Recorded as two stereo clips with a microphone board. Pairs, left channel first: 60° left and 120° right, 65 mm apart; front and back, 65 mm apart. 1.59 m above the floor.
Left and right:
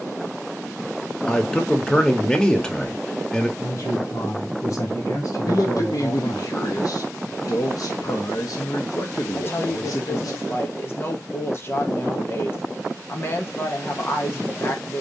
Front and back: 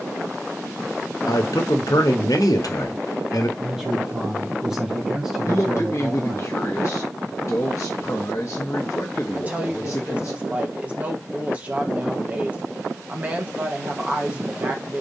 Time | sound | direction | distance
1.3 | a man speaking | 15° right | 1.1 m
3.6 | a man speaking | 100° left | 1.3 m
5.5 | a man speaking | 40° left | 1.1 m
9.3 | a woman speaking | 115° left | 1.9 m